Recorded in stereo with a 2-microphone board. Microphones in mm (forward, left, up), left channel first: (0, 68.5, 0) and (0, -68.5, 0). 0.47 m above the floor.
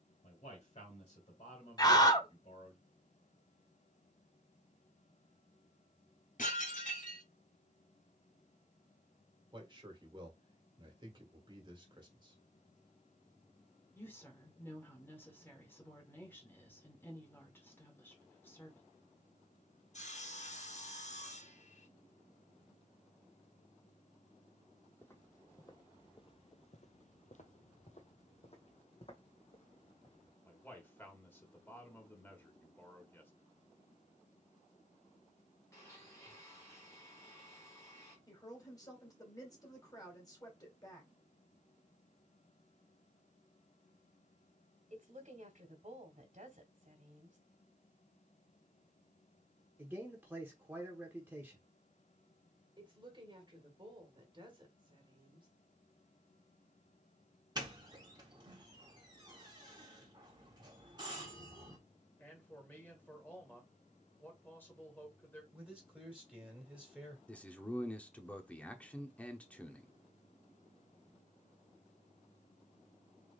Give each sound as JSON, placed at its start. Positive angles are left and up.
{"t": 0.2, "sound": "a man speaking", "side_deg": 50, "distance_m": 2.0}
{"t": 1.8, "sound": "a scream", "side_deg": 30, "distance_m": 0.8}
{"t": 6.4, "sound": "dishes clattering", "side_deg": 75, "distance_m": 2.0}
{"t": 9.5, "sound": "a man speaking", "side_deg": -35, "distance_m": 1.6}
{"t": 13.9, "sound": "a woman speaking", "side_deg": 15, "distance_m": 1.7}
{"t": 19.9, "sound": "sawing", "side_deg": 60, "distance_m": 0.8}
{"t": 25.0, "sound": "footsteps", "side_deg": 15, "distance_m": 1.2}
{"t": 30.4, "sound": "a man speaking", "side_deg": 15, "distance_m": 1.3}
{"t": 35.7, "sound": "a blender", "side_deg": 20, "distance_m": 2.0}
{"t": 38.3, "sound": "a woman speaking", "side_deg": 25, "distance_m": 2.5}
{"t": 44.9, "sound": "a woman speaking", "side_deg": -65, "distance_m": 1.8}
{"t": 49.8, "sound": "a man speaking", "side_deg": -15, "distance_m": 1.0}
{"t": 52.8, "sound": "a woman speaking", "side_deg": -35, "distance_m": 1.7}
{"t": 57.5, "sound": "a doorbell", "side_deg": -30, "distance_m": 1.5}
{"t": 62.2, "sound": "a man speaking", "side_deg": 15, "distance_m": 2.5}
{"t": 65.5, "sound": "a man speaking", "side_deg": -5, "distance_m": 1.9}
{"t": 67.3, "sound": "a man speaking", "side_deg": 10, "distance_m": 0.7}